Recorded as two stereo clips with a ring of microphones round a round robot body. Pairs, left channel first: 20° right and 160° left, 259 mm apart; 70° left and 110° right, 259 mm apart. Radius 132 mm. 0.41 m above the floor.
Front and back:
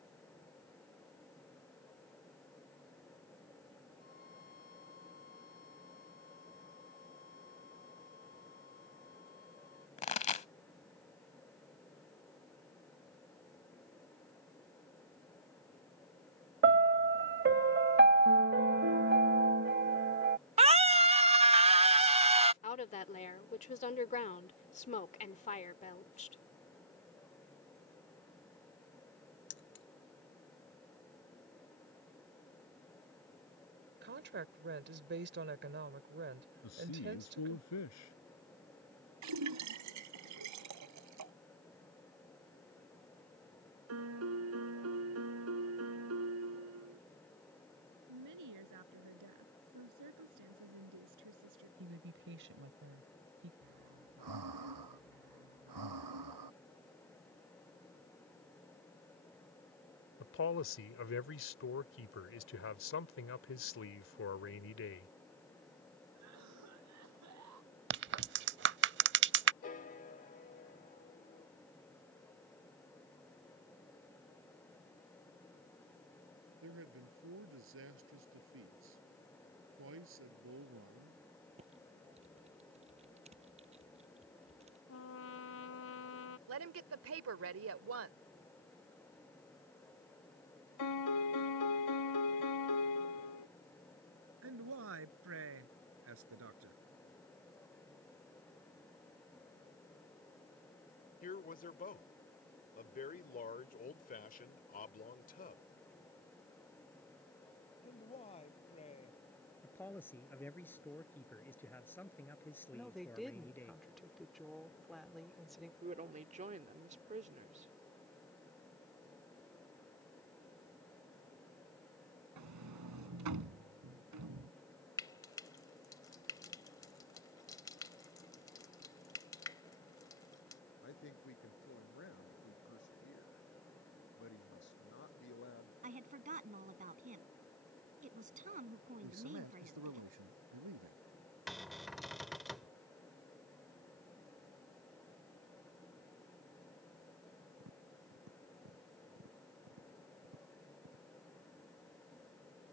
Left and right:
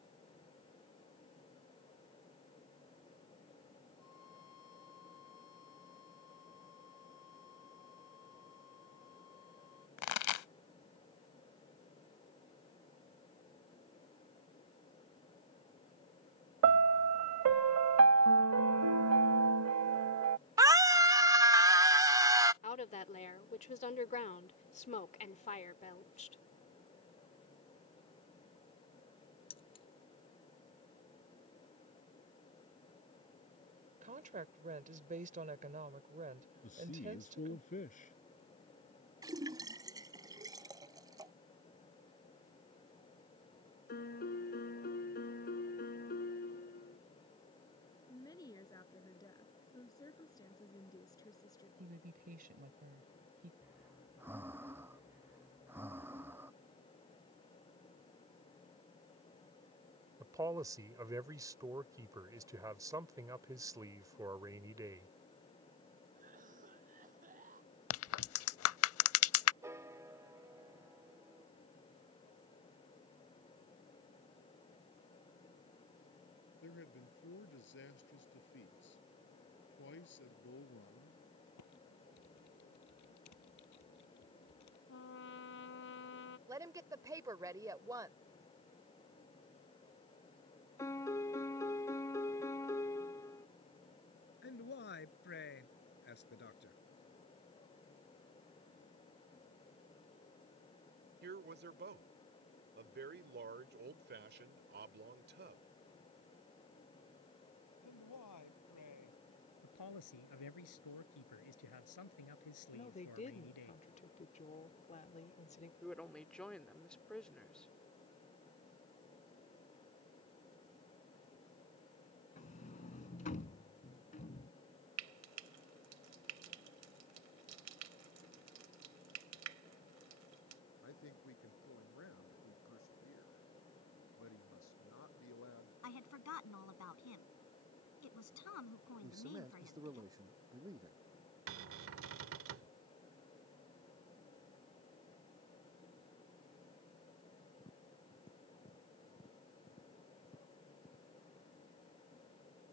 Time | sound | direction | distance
4.0 | a violin | 35° left | ?
10.0 | a pop | 45° left | ?
16.6 | a piano | 150° right | ?
20.6 | a scream | 175° right | ?
22.6 | a woman speaking | 20° left | ?
29.5 | keys jangling | 5° left | ?
34.0 | a woman speaking | 165° right | ?
36.6 | a man speaking | 5° left | ?
39.2 | a splash | 170° left | ?
43.9 | a piano | 125° left | ?
48.1 | a woman speaking | 145° left | ?
51.8 | a woman speaking | 165° right | ?
53.6 | breathing | 165° left | ?
60.2 | a man speaking | 40° right | ?
66.2 | a cough | 175° right | ?
67.9 | a crack | 110° left | ?
69.6 | a piano | 40° right | ?
76.6 | a man speaking | 115° left | ?
81.6 | typing on a keyboard | 90° left | ?
84.9 | a trumpet | 20° left | ?
86.5 | a woman speaking | 170° left | ?
90.8 | a piano | 10° right | ?
94.4 | a man speaking | 120° left | ?
101.2 | a man speaking | 75° right | ?
107.8 | a man speaking | 45° left | ?
109.6 | a man speaking | 60° left | ?
112.7 | a woman speaking | 65° left | ?
115.8 | a woman speaking | 150° left | ?
122.4 | a sliding door | 130° left | ?
125.0 | frying | 100° right | ?
130.8 | a man speaking | 25° left | ?
135.8 | a woman speaking | 95° left | ?
139.0 | a man speaking | 170° left | ?
141.5 | a cupboard door | 115° right | ?
147.6 | tapping | 140° left | ?